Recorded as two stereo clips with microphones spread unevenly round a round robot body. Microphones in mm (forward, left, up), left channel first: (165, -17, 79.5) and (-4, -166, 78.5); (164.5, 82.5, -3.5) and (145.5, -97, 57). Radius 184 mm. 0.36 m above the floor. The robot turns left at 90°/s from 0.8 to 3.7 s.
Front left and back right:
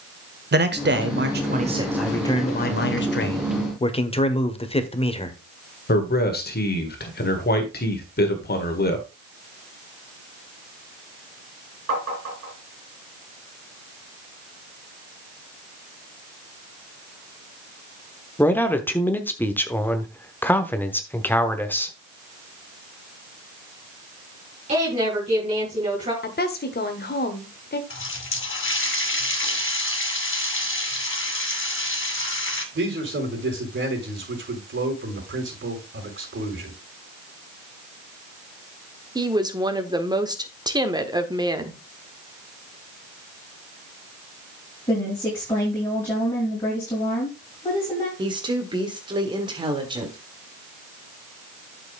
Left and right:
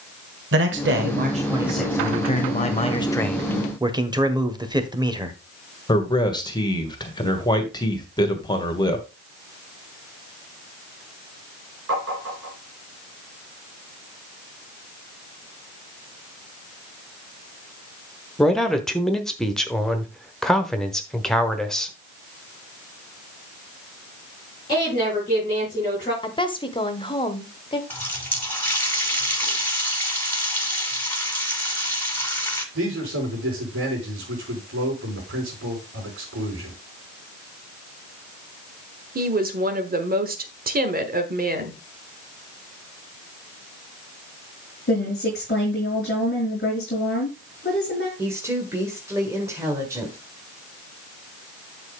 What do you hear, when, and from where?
0.5 s a man speaking: 115° right, 1.7 m; by 5.4 s 15° right, 1.7 m
5.9 s a man speaking: 55° left, 1.7 m
11.9 s tapping: 135° right, 4 m
18.4 s a man speaking: 110° left, 0.9 m
24.7 s a woman speaking: 155° left, 5 m
26.2 s a woman speaking: 60° left, 1.4 m
27.9 s a running tap: 10° left, 2 m
32.8 s a man speaking: 105° right, 5 m
39.1 s a woman speaking: 85° right, 1.3 m
44.9 s a woman speaking: 120° left, 4.5 m
48.2 s a woman speaking: 170° left, 1.6 m